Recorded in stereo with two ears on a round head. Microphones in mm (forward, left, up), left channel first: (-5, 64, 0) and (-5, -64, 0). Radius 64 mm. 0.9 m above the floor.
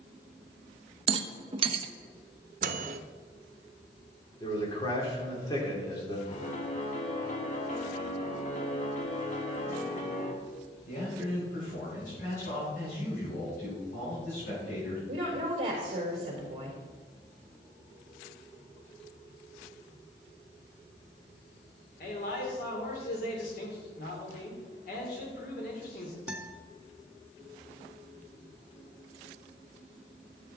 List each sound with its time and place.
1.1 s a rattle: 35° right (ahead or behind), 0.6 m
2.6 s a microwave: 55° right (ahead or behind), 0.7 m
4.4 s a man speaking: 30° left (ahead or behind), 2.5 m
6.3 s a piano: 55° left (ahead or behind), 1.7 m
10.9 s a man speaking: 65° left (ahead or behind), 4.5 m
15.1 s a woman speaking: 45° right (ahead or behind), 3.5 m
22.0 s a man speaking: 70° left (ahead or behind), 3 m
26.3 s a guitar: 5° right (ahead or behind), 0.7 m